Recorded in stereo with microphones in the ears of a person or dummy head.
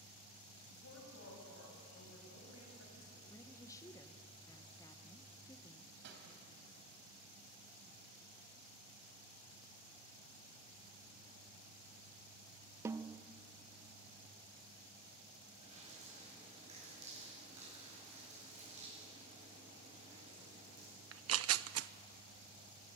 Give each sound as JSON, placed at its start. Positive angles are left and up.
{"t": 0.7, "sound": "a woman speaking", "side_deg": 80, "distance_m": 7.0}
{"t": 3.3, "sound": "a woman speaking", "side_deg": 15, "distance_m": 1.0}
{"t": 6.0, "sound": "a squeak", "side_deg": -65, "distance_m": 3.5}
{"t": 12.8, "sound": "a snare drum", "side_deg": -15, "distance_m": 0.6}
{"t": 15.6, "sound": "dripping", "side_deg": -35, "distance_m": 9.0}
{"t": 21.1, "sound": "tearing paper", "side_deg": -75, "distance_m": 0.5}